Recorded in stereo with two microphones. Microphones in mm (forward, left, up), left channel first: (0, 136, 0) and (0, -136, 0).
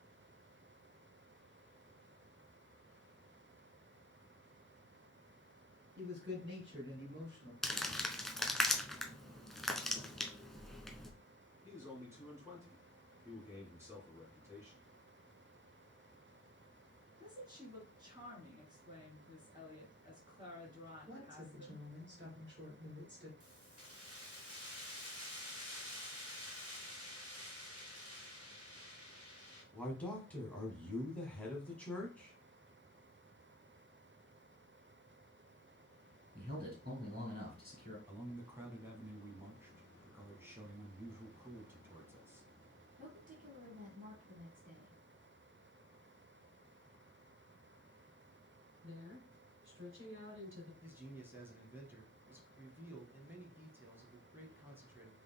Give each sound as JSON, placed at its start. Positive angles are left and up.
{"t": 6.0, "sound": "a man speaking", "side_deg": -40, "distance_m": 3.0}
{"t": 7.6, "sound": "crumpling", "side_deg": 0, "distance_m": 0.9}
{"t": 11.6, "sound": "a man speaking", "side_deg": -10, "distance_m": 2.5}
{"t": 17.2, "sound": "a woman speaking", "side_deg": -15, "distance_m": 2.0}
{"t": 21.1, "sound": "a woman speaking", "side_deg": -45, "distance_m": 2.5}
{"t": 23.4, "sound": "keys jangling", "side_deg": -60, "distance_m": 2.0}
{"t": 29.7, "sound": "a man speaking", "side_deg": 5, "distance_m": 1.6}
{"t": 36.4, "sound": "a man speaking", "side_deg": -35, "distance_m": 2.5}
{"t": 38.1, "sound": "a man speaking", "side_deg": -10, "distance_m": 1.2}
{"t": 43.0, "sound": "a woman speaking", "side_deg": -30, "distance_m": 1.2}
{"t": 48.8, "sound": "a woman speaking", "side_deg": -50, "distance_m": 2.0}
{"t": 50.8, "sound": "a man speaking", "side_deg": -10, "distance_m": 1.1}